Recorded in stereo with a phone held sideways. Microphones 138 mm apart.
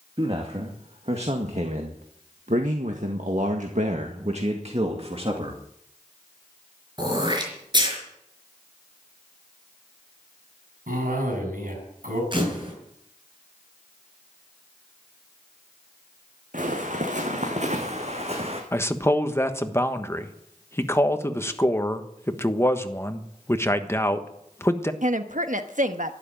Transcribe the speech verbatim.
Soon after, her son came in, bringing with him a large bear which he had killed for supper. Madre mía. Oh. I suppose that's a boundary. He called to the scorer, if there was one, which I doubt, put down... An impertinent thing, that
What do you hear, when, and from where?
0.2 s a man speaking: 40° right (ahead or behind), 2.5 m
7.0 s throat clearing: 35° right (ahead or behind), 4.5 m
10.9 s a cough: 80° right, 8 m
12.3 s a camera shutter: 35° right (ahead or behind), 7.5 m
16.5 s footsteps: 70° right (ahead or behind), 4.5 m; by 18.6 s 45° right (ahead or behind), 4 m
18.7 s a man speaking: 20° left (ahead or behind), 1.3 m
25.0 s a woman speaking: 65° right (ahead or behind), 1.2 m